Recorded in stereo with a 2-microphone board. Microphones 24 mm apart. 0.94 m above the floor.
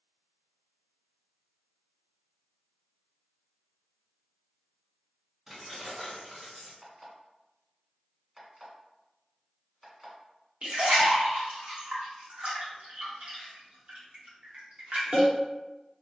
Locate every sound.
5.5 s keys jangling: 10° right (ahead or behind), 1.5 m
6.8 s an alarm clock: 10° right (ahead or behind), 1.5 m
10.6 s a splash: 65° right (ahead or behind), 1.1 m